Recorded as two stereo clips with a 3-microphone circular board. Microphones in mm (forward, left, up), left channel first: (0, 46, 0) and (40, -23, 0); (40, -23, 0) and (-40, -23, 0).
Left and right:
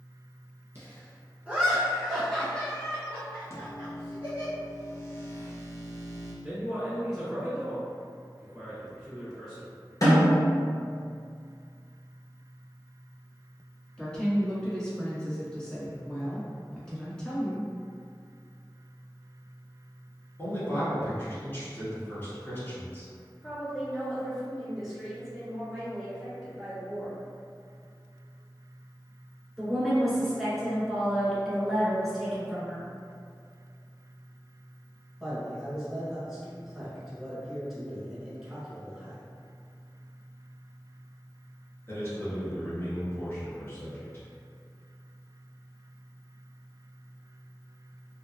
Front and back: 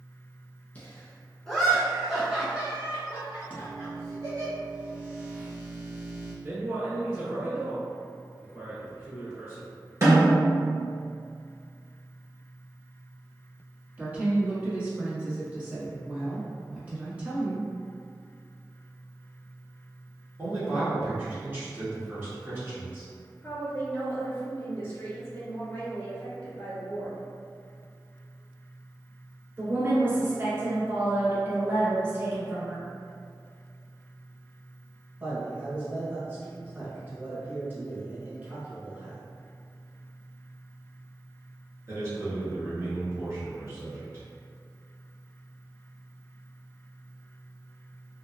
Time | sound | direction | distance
0.8 | laughter | 55° right | 1.4 m
3.5 | a microwave | 125° left | 1.0 m
6.4 | a man speaking | 150° right | 1.2 m
10.0 | a snare drum | 135° left | 1.5 m
14.0 | a woman speaking | 175° left | 1.1 m
20.4 | a man speaking | 150° left | 1.4 m
23.4 | a woman speaking | 30° left | 2.0 m
29.6 | a woman speaking | 150° right | 1.2 m
35.2 | a man speaking | 140° right | 1.6 m
41.9 | a man speaking | 160° left | 1.6 m